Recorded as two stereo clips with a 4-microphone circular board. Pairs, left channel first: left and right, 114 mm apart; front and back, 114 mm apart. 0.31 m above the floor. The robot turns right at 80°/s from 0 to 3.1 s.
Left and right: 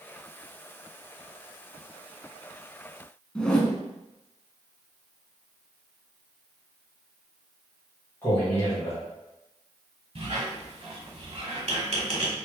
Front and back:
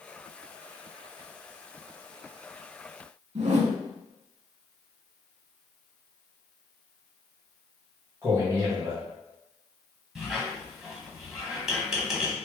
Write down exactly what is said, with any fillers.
Come mierda.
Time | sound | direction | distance
3.4 | a whoosh | 170° left | 0.6 m
8.2 | a man speaking | 145° left | 1.8 m
10.2 | a squeak | 95° right | 1.2 m